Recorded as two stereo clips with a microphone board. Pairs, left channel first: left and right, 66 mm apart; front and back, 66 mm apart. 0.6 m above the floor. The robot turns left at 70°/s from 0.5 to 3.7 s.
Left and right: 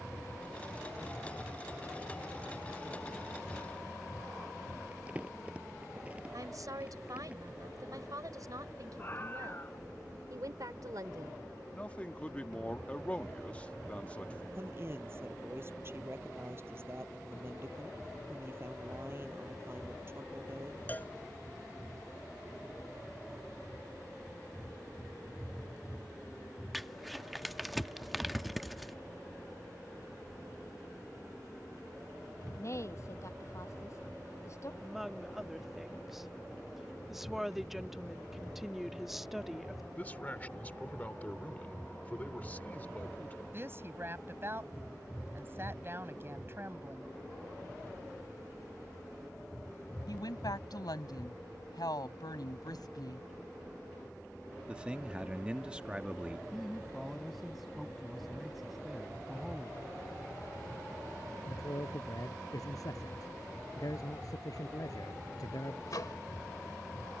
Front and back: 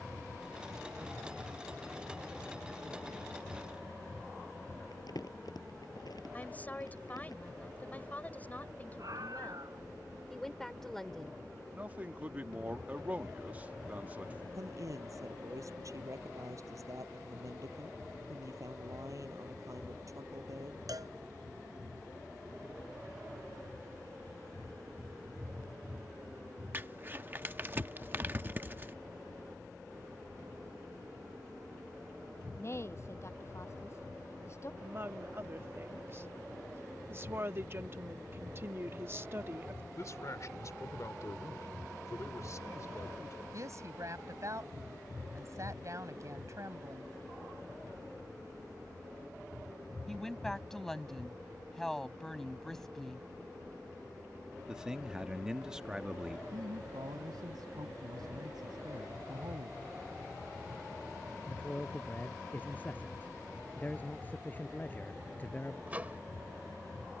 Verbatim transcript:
I am sorry to find, mother, that my father does not think you unwell. He went back to London. Nothing could be more erroneous than such. "Come in," said a voice which he recognized as that of the mendicant, whom he found lying on a kind of truckle bed. "Nay," said Doctor Faustus, "mistook among other things." The swarthy gentleman continued his study of this rashness brought about their ruin, for they were seized by Pluto. This he wrapped about me, and sat down again trembling. He went back to London, hell burning briskly. The thing had an indescribably followed us in sculptural science instead. Behold, the toil for bread is incessant. There is not sufficient leisure to bear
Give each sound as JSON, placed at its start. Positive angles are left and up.
{"t": 4.9, "sound": "crumpling", "azimuth_deg": -20}
{"t": 6.3, "sound": "a woman speaking", "azimuth_deg": -65}
{"t": 9.0, "sound": "a scream", "azimuth_deg": 150}
{"t": 10.3, "sound": "a woman speaking", "azimuth_deg": -85}
{"t": 11.7, "sound": "a man speaking", "azimuth_deg": 140}
{"t": 14.5, "sound": "a woman speaking", "azimuth_deg": -145}
{"t": 20.9, "sound": "a cowbell", "azimuth_deg": 155}
{"t": 26.7, "sound": "crumpling", "azimuth_deg": -175}
{"t": 32.6, "sound": "a woman speaking", "azimuth_deg": 45}
{"t": 34.8, "sound": "a woman speaking", "azimuth_deg": -170}
{"t": 40.0, "sound": "a man speaking", "azimuth_deg": 30}
{"t": 43.5, "sound": "a woman speaking", "azimuth_deg": -140}
{"t": 50.1, "sound": "a woman speaking", "azimuth_deg": 85}
{"t": 54.7, "sound": "a man speaking", "azimuth_deg": -115}
{"t": 56.5, "sound": "a man speaking", "azimuth_deg": 180}
{"t": 61.5, "sound": "a man speaking", "azimuth_deg": 60}
{"t": 65.9, "sound": "a microwave", "azimuth_deg": 115}